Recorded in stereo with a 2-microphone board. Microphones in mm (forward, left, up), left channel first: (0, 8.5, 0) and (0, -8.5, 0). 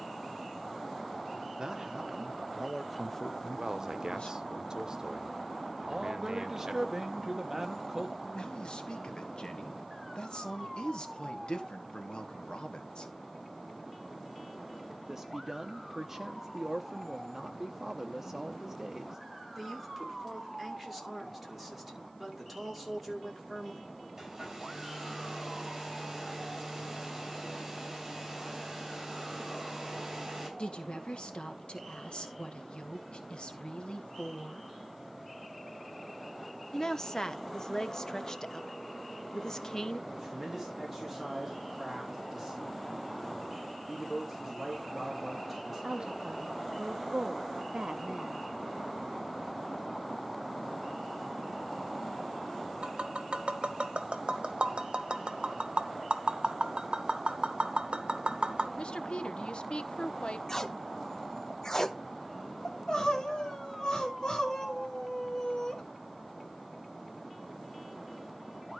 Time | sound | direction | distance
1.4 | a man speaking | 45° right (ahead or behind) | 1.8 m
3.6 | a man speaking | 40° right (ahead or behind) | 0.8 m
5.9 | a man speaking | 25° right (ahead or behind) | 1.5 m
8.2 | a man speaking | 55° left (ahead or behind) | 1.6 m
14.9 | a man speaking | 20° right (ahead or behind) | 0.6 m
19.5 | a man speaking | centre (ahead or behind) | 5 m
24.2 | a hair dryer | 30° right (ahead or behind) | 5 m
30.6 | a woman speaking | 75° left (ahead or behind) | 1.8 m
36.7 | a woman speaking | 35° left (ahead or behind) | 1.0 m
40.1 | a man speaking | 5° right (ahead or behind) | 3.5 m
45.8 | a woman speaking | 60° right (ahead or behind) | 0.6 m
52.8 | tapping | 85° right | 0.9 m
58.8 | a woman speaking | 70° left (ahead or behind) | 0.8 m
60.5 | tape being pulled | 25° left (ahead or behind) | 0.6 m
62.6 | crying | 35° left (ahead or behind) | 2 m